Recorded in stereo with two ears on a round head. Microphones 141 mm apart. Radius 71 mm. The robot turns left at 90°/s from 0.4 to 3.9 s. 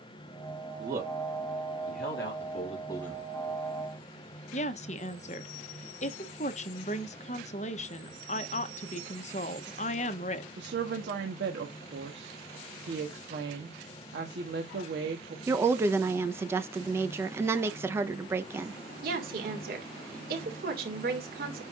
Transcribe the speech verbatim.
Look, he held out the folded balloon. Yes, he answered. If a fortune brings consolation, I ought to be consoled. I am rich. The servants are in bed, of course, he explained, as he led the way to... You're older than I am, suggested the Major, and that makes it harder to break in. Yes, he answered. If a fortune brings consolation...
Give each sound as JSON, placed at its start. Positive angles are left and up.
{"t": 0.8, "sound": "a man speaking", "side_deg": -35, "distance_m": 2.5}
{"t": 4.5, "sound": "a woman speaking", "side_deg": 45, "distance_m": 0.9}
{"t": 10.6, "sound": "a woman speaking", "side_deg": -70, "distance_m": 1.4}
{"t": 15.5, "sound": "a woman speaking", "side_deg": -15, "distance_m": 0.9}
{"t": 19.0, "sound": "a woman speaking", "side_deg": -60, "distance_m": 2.5}